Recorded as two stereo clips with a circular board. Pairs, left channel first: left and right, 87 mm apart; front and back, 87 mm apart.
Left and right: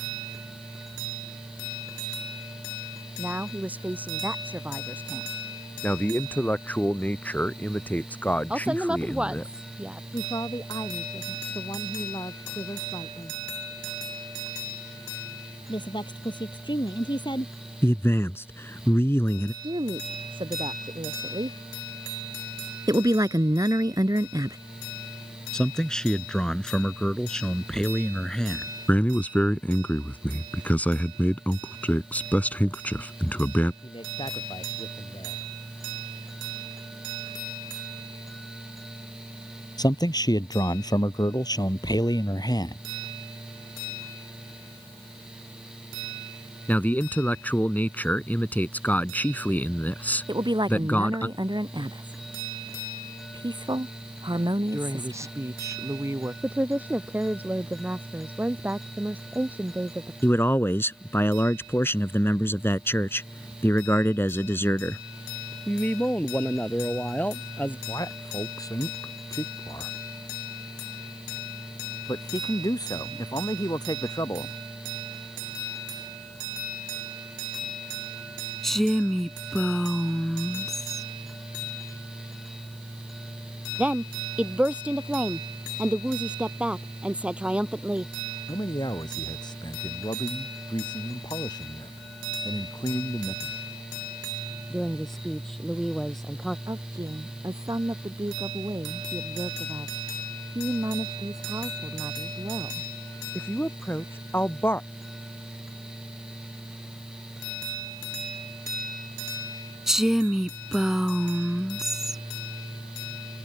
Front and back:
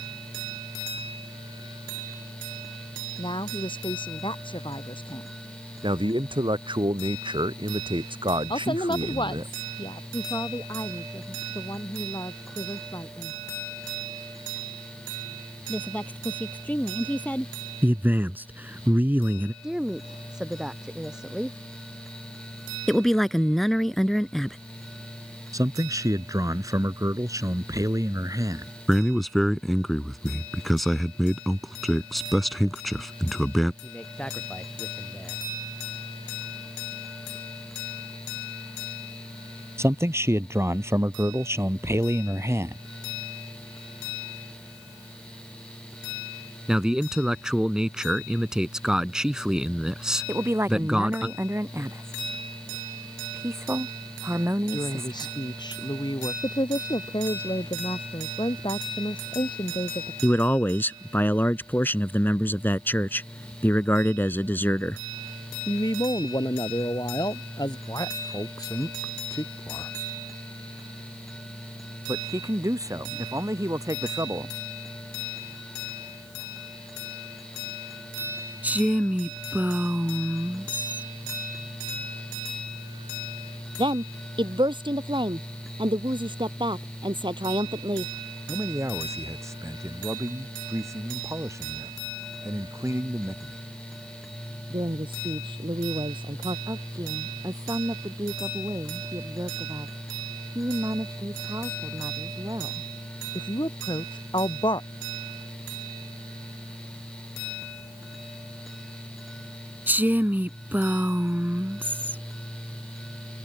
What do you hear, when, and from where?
3.2 s a woman speaking: 20° right
5.8 s a man speaking: 160° left
8.5 s a woman speaking: 10° right
10.1 s a woman speaking: 50° left
15.7 s a woman speaking: 75° left
17.8 s a man speaking: 125° left
19.6 s a woman speaking: 100° right
22.9 s a woman speaking: 85° right
25.5 s a man speaking: 170° left
28.9 s a man speaking: 85° left
33.8 s a man speaking: 75° left
39.8 s a man speaking: 125° left
46.7 s a man speaking: 110° left
50.3 s a woman speaking: 120° right
54.7 s a woman speaking: 35° right
56.4 s a woman speaking: 20° right
60.2 s a man speaking: 50° left
65.7 s a man speaking: 25° left
67.9 s a man speaking: 45° left
72.1 s a man speaking: 130° left
78.6 s a woman speaking: 170° left
83.8 s a woman speaking: 165° right
88.5 s a man speaking: 125° left
94.7 s a woman speaking: 175° left
96.7 s a woman speaking: 135° right
103.3 s a woman speaking: 25° left
109.9 s a woman speaking: 165° right